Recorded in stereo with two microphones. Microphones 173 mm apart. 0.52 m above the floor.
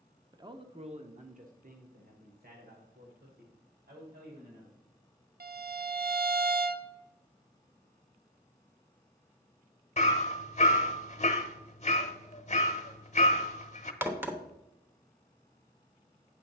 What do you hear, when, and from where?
0.3 s a man speaking: 20° right (ahead or behind), 0.7 m; by 4.8 s 65° right (ahead or behind), 2.5 m
5.4 s a violin: 65° right (ahead or behind), 0.6 m
10.0 s hammering: 40° left (ahead or behind), 0.9 m
14.0 s a crack: 10° right (ahead or behind), 0.9 m